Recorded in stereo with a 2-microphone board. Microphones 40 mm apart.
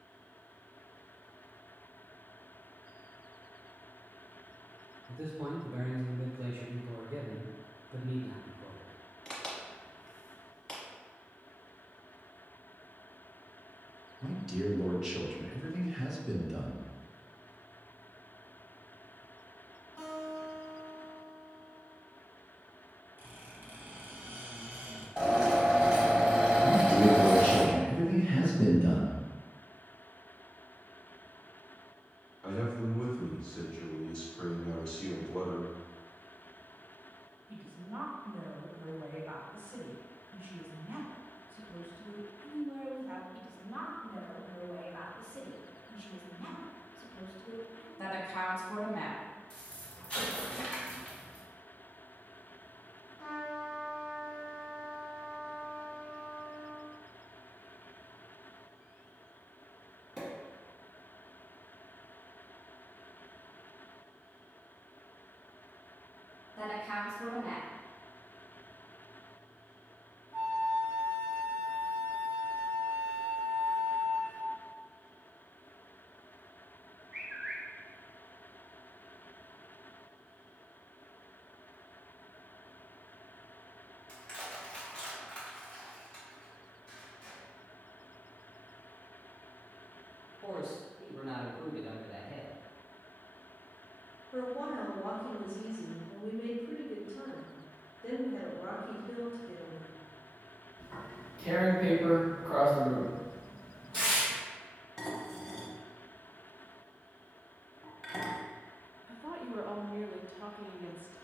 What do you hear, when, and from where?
5.1 s a man speaking: 75° right (ahead or behind), 0.5 m
9.2 s a crack: 20° left (ahead or behind), 1.2 m
14.2 s a man speaking: 10° right (ahead or behind), 0.9 m
20.0 s a guitar: 60° left (ahead or behind), 1.5 m
23.2 s a squeak: 55° right (ahead or behind), 0.8 m
25.2 s a drill: 15° right (ahead or behind), 1.3 m
26.6 s a man speaking: 50° left (ahead or behind), 0.7 m
32.4 s a man speaking: 25° left (ahead or behind), 1.5 m
37.5 s a woman speaking: 60° right (ahead or behind), 0.9 m
43.3 s a woman speaking: 40° left (ahead or behind), 1.3 m
48.0 s a woman speaking: 75° left (ahead or behind), 1.1 m
49.5 s an explosion: 35° left (ahead or behind), 1.4 m
53.2 s a trumpet: 35° left (ahead or behind), 1.4 m
60.2 s a pop: 5° left (ahead or behind), 1.8 m
66.6 s a woman speaking: 30° left (ahead or behind), 1.1 m
70.3 s a flute: 50° right (ahead or behind), 0.9 m
77.1 s a bird: 10° right (ahead or behind), 1.0 m
84.1 s crushing: 30° left (ahead or behind), 1.9 m
90.4 s a man speaking: 10° left (ahead or behind), 1.7 m
94.3 s a woman speaking: 60° left (ahead or behind), 0.7 m
100.8 s tearing paper: 30° left (ahead or behind), 2.0 m
105.0 s dishes clattering: centre (ahead or behind), 0.7 m
109.1 s a woman speaking: 50° right (ahead or behind), 0.5 m